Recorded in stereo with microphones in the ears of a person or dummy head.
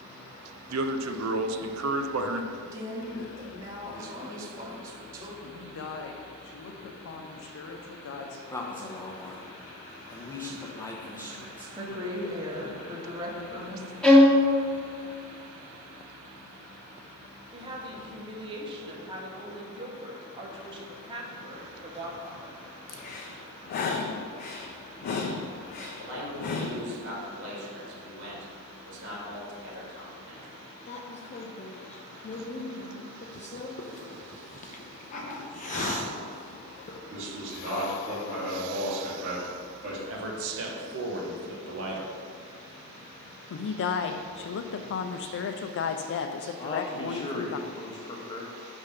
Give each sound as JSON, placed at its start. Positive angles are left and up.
{"t": 0.7, "sound": "a man speaking", "side_deg": -85, "distance_m": 0.6}
{"t": 2.5, "sound": "a man speaking", "side_deg": -15, "distance_m": 2.0}
{"t": 5.4, "sound": "a woman speaking", "side_deg": 70, "distance_m": 0.7}
{"t": 8.5, "sound": "a man speaking", "side_deg": 15, "distance_m": 0.7}
{"t": 11.8, "sound": "a woman speaking", "side_deg": -20, "distance_m": 1.1}
{"t": 14.0, "sound": "a violin", "side_deg": 5, "distance_m": 0.8}
{"t": 17.5, "sound": "a woman speaking", "side_deg": -30, "distance_m": 0.8}
{"t": 22.9, "sound": "breathing", "side_deg": 45, "distance_m": 0.5}
{"t": 26.0, "sound": "a man speaking", "side_deg": -60, "distance_m": 1.9}
{"t": 30.9, "sound": "a woman speaking", "side_deg": 35, "distance_m": 0.5}
{"t": 33.8, "sound": "a hiss", "side_deg": 40, "distance_m": 0.7}
{"t": 37.1, "sound": "a man speaking", "side_deg": -35, "distance_m": 1.8}
{"t": 40.1, "sound": "a man speaking", "side_deg": -70, "distance_m": 0.9}
{"t": 43.5, "sound": "a woman speaking", "side_deg": 65, "distance_m": 0.5}
{"t": 46.6, "sound": "a man speaking", "side_deg": 25, "distance_m": 1.0}